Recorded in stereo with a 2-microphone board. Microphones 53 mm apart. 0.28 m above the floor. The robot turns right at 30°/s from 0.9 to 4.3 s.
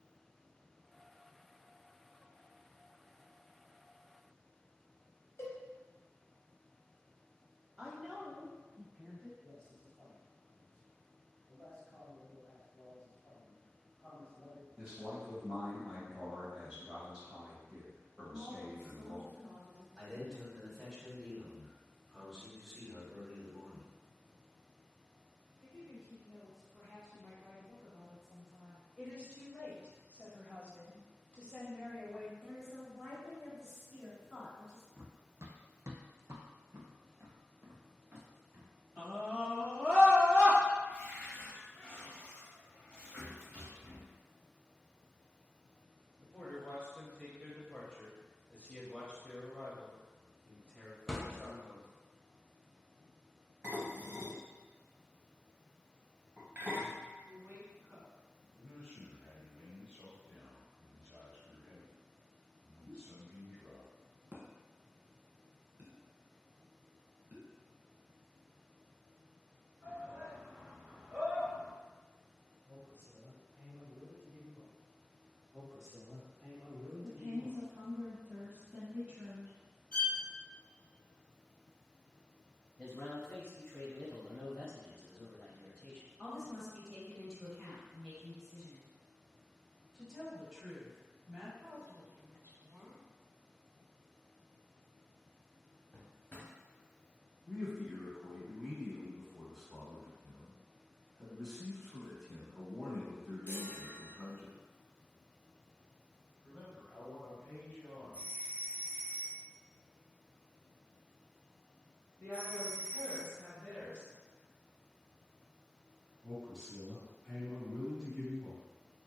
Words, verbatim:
I know, he panted. Yes, it's the problem. The last column of the last wall is the problem. Promise, this life of mine I guard as God's high gift from stage and hope. I then took and fetched her needle, promising to see her early in the morning. If you could keep notes, perhaps you might write a book about it sometime. It is too late, said her husband, to send Mary away. There is a ripening of the spirit thought. Oh! The porter watched them take their departure as he had watched their arrival in terrified sorrow. You wake up. The nursery had lain himself down, and his eyes grew heavy, and the sunbeam dropped. The pangs of hunger and thirst then returned. His round face betrayed little or no vestiges of overnight irritation. All this must be taken into account in making a decision. To tell the truth, Matt told you We have Iroquois immediately before the slaughter of him had received from Etienne a warning of their danger from Carthage. Remember, I want a page on. The outlaws of Paris have theirs. Oh, Priscilla, I am unwilling to give you up.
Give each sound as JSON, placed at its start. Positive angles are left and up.
{"t": 5.4, "sound": "a cowbell", "side_deg": 50, "distance_m": 0.7}
{"t": 7.8, "sound": "a woman speaking", "side_deg": -20, "distance_m": 1.6}
{"t": 9.4, "sound": "a man speaking", "side_deg": 20, "distance_m": 1.8}
{"t": 14.8, "sound": "a man speaking", "side_deg": -15, "distance_m": 1.2}
{"t": 18.2, "sound": "a woman speaking", "side_deg": -40, "distance_m": 1.7}
{"t": 20.0, "sound": "a man speaking", "side_deg": 10, "distance_m": 1.6}
{"t": 25.6, "sound": "a woman speaking", "side_deg": 10, "distance_m": 1.1}
{"t": 29.0, "sound": "a woman speaking", "side_deg": 25, "distance_m": 1.0}
{"t": 32.4, "sound": "a woman speaking", "side_deg": -10, "distance_m": 1.8}
{"t": 35.0, "sound": "running footsteps", "side_deg": -40, "distance_m": 0.6}
{"t": 39.0, "sound": "a scream", "side_deg": -20, "distance_m": 1.4}
{"t": 40.9, "sound": "a cupboard door", "side_deg": 20, "distance_m": 0.8}
{"t": 46.2, "sound": "a man speaking", "side_deg": 20, "distance_m": 1.0}
{"t": 51.1, "sound": "a thud", "side_deg": 10, "distance_m": 0.6}
{"t": 53.6, "sound": "dishes clattering", "side_deg": -30, "distance_m": 1.0}
{"t": 57.2, "sound": "a woman speaking", "side_deg": -35, "distance_m": 2.0}
{"t": 58.6, "sound": "a man speaking", "side_deg": 15, "distance_m": 1.7}
{"t": 62.9, "sound": "a pop", "side_deg": -35, "distance_m": 0.8}
{"t": 69.8, "sound": "a shout", "side_deg": -35, "distance_m": 1.8}
{"t": 72.7, "sound": "a man speaking", "side_deg": -45, "distance_m": 1.6}
{"t": 75.5, "sound": "a man speaking", "side_deg": -10, "distance_m": 1.6}
{"t": 77.0, "sound": "a woman speaking", "side_deg": -25, "distance_m": 1.4}
{"t": 79.9, "sound": "a violin", "side_deg": 25, "distance_m": 1.9}
{"t": 82.8, "sound": "a man speaking", "side_deg": 25, "distance_m": 1.0}
{"t": 86.2, "sound": "a woman speaking", "side_deg": -5, "distance_m": 1.2}
{"t": 89.9, "sound": "a woman speaking", "side_deg": 0, "distance_m": 1.4}
{"t": 91.6, "sound": "a woman speaking", "side_deg": -25, "distance_m": 1.8}
{"t": 95.9, "sound": "a drawer", "side_deg": 35, "distance_m": 0.8}
{"t": 97.5, "sound": "a man speaking", "side_deg": 5, "distance_m": 1.9}
{"t": 103.5, "sound": "a chime", "side_deg": 40, "distance_m": 0.9}
{"t": 106.4, "sound": "a man speaking", "side_deg": 30, "distance_m": 1.2}
{"t": 108.1, "sound": "a doorbell", "side_deg": 30, "distance_m": 1.7}
{"t": 112.2, "sound": "a woman speaking", "side_deg": 30, "distance_m": 1.5}
{"t": 116.2, "sound": "a man speaking", "side_deg": 0, "distance_m": 1.8}